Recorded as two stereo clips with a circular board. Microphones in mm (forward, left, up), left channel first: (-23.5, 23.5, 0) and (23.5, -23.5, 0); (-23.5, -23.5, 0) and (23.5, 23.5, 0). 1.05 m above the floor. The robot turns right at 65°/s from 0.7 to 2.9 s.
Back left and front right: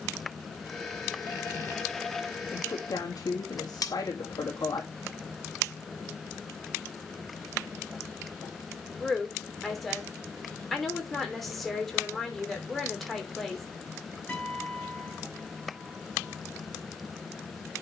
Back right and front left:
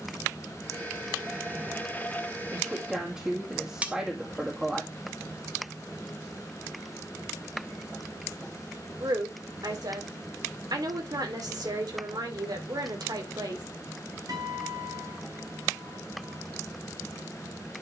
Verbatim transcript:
And put down too, but in spite of the protocol, I Ruth, I said, I know it's not necessary to remind you that we're in a tight place.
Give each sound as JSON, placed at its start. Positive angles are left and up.
{"t": 2.5, "sound": "a woman speaking", "azimuth_deg": 100, "distance_m": 2.0}
{"t": 3.8, "sound": "cutlery clinking", "azimuth_deg": 115, "distance_m": 1.0}
{"t": 9.0, "sound": "a woman speaking", "azimuth_deg": 45, "distance_m": 2.5}
{"t": 14.3, "sound": "a guitar", "azimuth_deg": 65, "distance_m": 4.0}